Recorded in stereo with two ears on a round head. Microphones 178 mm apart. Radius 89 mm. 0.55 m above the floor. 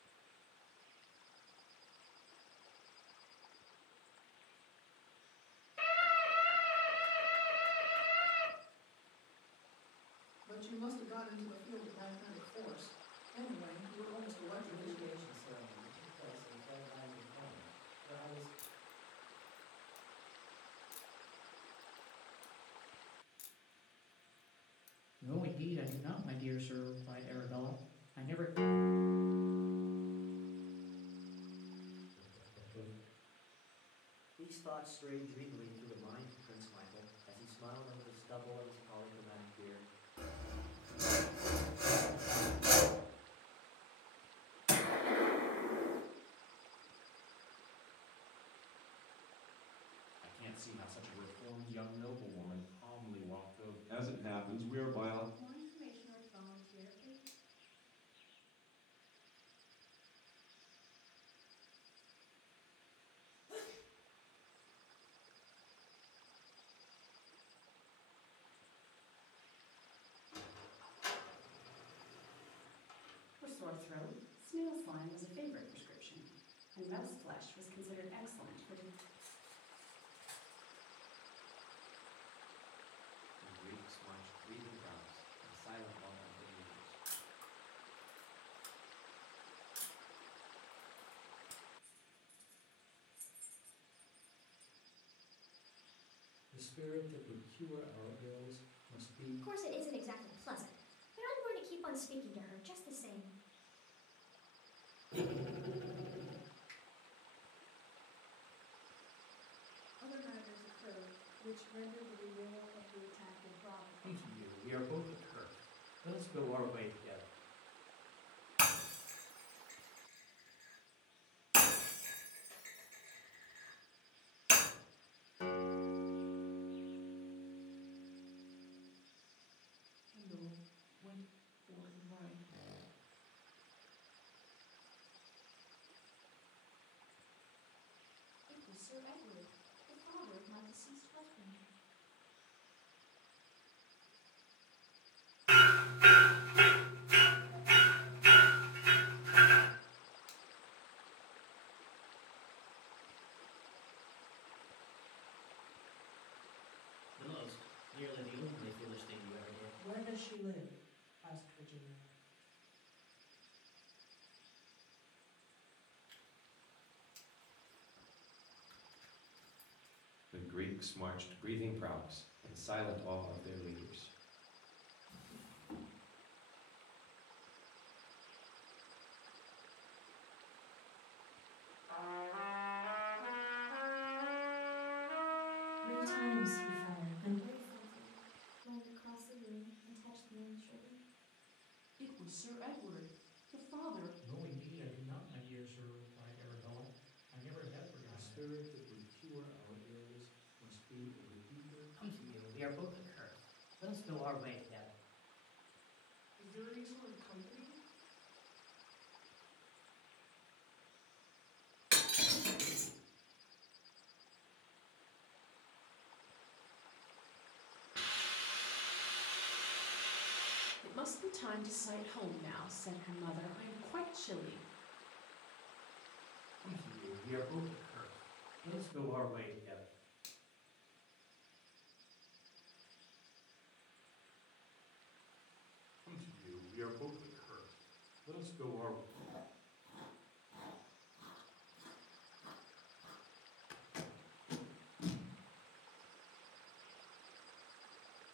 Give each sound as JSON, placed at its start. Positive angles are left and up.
{"t": 5.8, "sound": "a scream", "side_deg": 5, "distance_m": 1.2}
{"t": 10.4, "sound": "a woman speaking", "side_deg": 30, "distance_m": 1.4}
{"t": 14.6, "sound": "a man speaking", "side_deg": -35, "distance_m": 1.8}
{"t": 18.6, "sound": "a camera shutter", "side_deg": 50, "distance_m": 0.5}
{"t": 25.2, "sound": "a man speaking", "side_deg": 10, "distance_m": 0.7}
{"t": 28.6, "sound": "a guitar", "side_deg": 70, "distance_m": 0.6}
{"t": 32.2, "sound": "laughter", "side_deg": 20, "distance_m": 0.9}
{"t": 34.4, "sound": "a man speaking", "side_deg": 10, "distance_m": 1.0}
{"t": 40.2, "sound": "sawing", "side_deg": -70, "distance_m": 1.1}
{"t": 44.7, "sound": "a gunshot", "side_deg": -85, "distance_m": 1.1}
{"t": 50.2, "sound": "a man speaking", "side_deg": 25, "distance_m": 0.8}
{"t": 53.9, "sound": "a man speaking", "side_deg": -20, "distance_m": 0.8}
{"t": 55.3, "sound": "a woman speaking", "side_deg": -35, "distance_m": 1.5}
{"t": 57.3, "sound": "a finger snap", "side_deg": -40, "distance_m": 0.6}
{"t": 63.5, "sound": "a sneeze", "side_deg": 25, "distance_m": 0.7}
{"t": 70.3, "sound": "a sliding door", "side_deg": 15, "distance_m": 0.7}
{"t": 73.4, "sound": "a woman speaking", "side_deg": -40, "distance_m": 1.7}
{"t": 78.9, "sound": "cutlery clinking", "side_deg": -65, "distance_m": 1.6}
{"t": 83.4, "sound": "a man speaking", "side_deg": -15, "distance_m": 0.7}
{"t": 87.0, "sound": "a camera shutter", "side_deg": -65, "distance_m": 1.0}
{"t": 91.8, "sound": "keys jangling", "side_deg": -75, "distance_m": 1.9}
{"t": 96.5, "sound": "a man speaking", "side_deg": 40, "distance_m": 1.2}
{"t": 99.4, "sound": "a woman speaking", "side_deg": 0, "distance_m": 1.0}
{"t": 105.1, "sound": "cutlery clinking", "side_deg": -65, "distance_m": 1.2}
{"t": 106.7, "sound": "a finger snap", "side_deg": -55, "distance_m": 1.2}
{"t": 110.0, "sound": "a woman speaking", "side_deg": -15, "distance_m": 0.7}
{"t": 114.0, "sound": "a man speaking", "side_deg": -40, "distance_m": 0.8}
{"t": 118.6, "sound": "breaking glass", "side_deg": -45, "distance_m": 1.2}
{"t": 125.4, "sound": "a guitar", "side_deg": 35, "distance_m": 0.6}
{"t": 130.1, "sound": "a woman speaking", "side_deg": 0, "distance_m": 0.7}
{"t": 132.5, "sound": "a squeak", "side_deg": 70, "distance_m": 0.7}
{"t": 138.5, "sound": "a woman speaking", "side_deg": -55, "distance_m": 1.9}
{"t": 145.5, "sound": "hammering", "side_deg": -50, "distance_m": 0.5}
{"t": 150.3, "sound": "a finger snap", "side_deg": 50, "distance_m": 0.8}
{"t": 157.2, "sound": "a man speaking", "side_deg": 35, "distance_m": 0.9}
{"t": 159.8, "sound": "a woman speaking", "side_deg": -20, "distance_m": 1.3}
{"t": 166.1, "sound": "tearing paper", "side_deg": -55, "distance_m": 1.2}
{"t": 170.3, "sound": "a man speaking", "side_deg": -20, "distance_m": 0.7}
{"t": 175.1, "sound": "a drawer", "side_deg": 50, "distance_m": 0.7}
{"t": 181.9, "sound": "a trumpet", "side_deg": -35, "distance_m": 1.4}
{"t": 185.8, "sound": "a woman speaking", "side_deg": -50, "distance_m": 1.7}
{"t": 187.4, "sound": "a woman speaking", "side_deg": -60, "distance_m": 1.7}
{"t": 192.0, "sound": "a woman speaking", "side_deg": -25, "distance_m": 0.7}
{"t": 194.2, "sound": "a man speaking", "side_deg": -15, "distance_m": 1.1}
{"t": 198.1, "sound": "a man speaking", "side_deg": -15, "distance_m": 0.9}
{"t": 202.0, "sound": "a man speaking", "side_deg": 10, "distance_m": 1.1}
{"t": 206.4, "sound": "a woman speaking", "side_deg": 0, "distance_m": 1.3}
{"t": 211.9, "sound": "breaking glass", "side_deg": -60, "distance_m": 1.3}
{"t": 217.9, "sound": "a hiss", "side_deg": -65, "distance_m": 0.8}
{"t": 220.8, "sound": "a woman speaking", "side_deg": 15, "distance_m": 0.8}
{"t": 226.6, "sound": "a man speaking", "side_deg": -25, "distance_m": 1.1}
{"t": 230.2, "sound": "a finger snap", "side_deg": 30, "distance_m": 1.3}
{"t": 236.1, "sound": "a man speaking", "side_deg": -20, "distance_m": 0.8}
{"t": 239.1, "sound": "chewing", "side_deg": -50, "distance_m": 1.8}
{"t": 243.7, "sound": "tape being pulled", "side_deg": 65, "distance_m": 0.5}